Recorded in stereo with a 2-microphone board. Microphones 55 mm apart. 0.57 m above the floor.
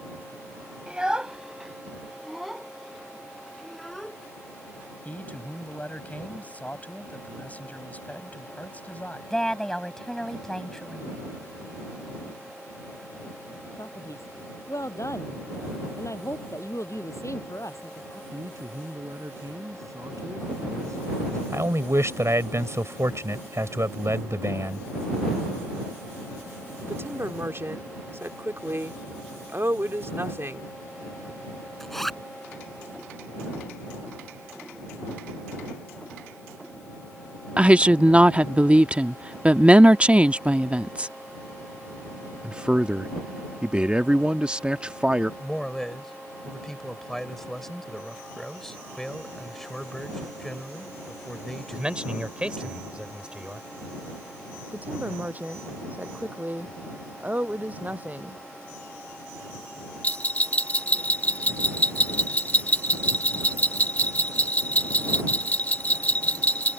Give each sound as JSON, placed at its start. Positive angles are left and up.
{"t": 0.9, "sound": "a child speaking", "side_deg": -20}
{"t": 5.0, "sound": "a man speaking", "side_deg": 30}
{"t": 9.3, "sound": "a woman speaking", "side_deg": 10}
{"t": 13.8, "sound": "a man speaking", "side_deg": 70}
{"t": 18.3, "sound": "a man speaking", "side_deg": -80}
{"t": 21.5, "sound": "a man speaking", "side_deg": -65}
{"t": 26.9, "sound": "a woman speaking", "side_deg": -50}
{"t": 31.8, "sound": "a zipper", "side_deg": 5}
{"t": 37.6, "sound": "a woman speaking", "side_deg": -25}
{"t": 42.4, "sound": "a man speaking", "side_deg": -20}
{"t": 45.4, "sound": "a man speaking", "side_deg": 5}
{"t": 51.7, "sound": "a man speaking", "side_deg": -20}
{"t": 54.7, "sound": "a woman speaking", "side_deg": -30}
{"t": 60.0, "sound": "a bell", "side_deg": 30}